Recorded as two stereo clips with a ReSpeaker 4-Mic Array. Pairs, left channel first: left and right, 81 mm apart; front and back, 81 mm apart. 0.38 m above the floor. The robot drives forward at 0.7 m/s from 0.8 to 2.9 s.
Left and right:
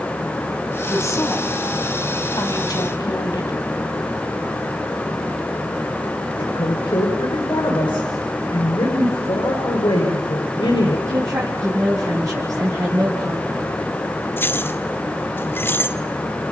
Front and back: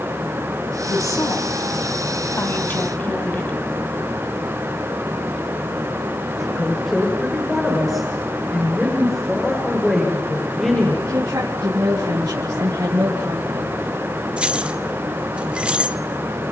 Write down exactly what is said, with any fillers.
The song by Jeff Completely anonymous and written far away from anyone. He attracted no friendships and had no power.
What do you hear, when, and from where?
0.9 s a woman speaking: 40° left, 3 m; by 3.6 s 65° left, 2.5 m
6.4 s a woman speaking: 85° left, 6 m
11.1 s a woman speaking: 135° right, 3.5 m
14.4 s keys jangling: 115° left, 0.7 m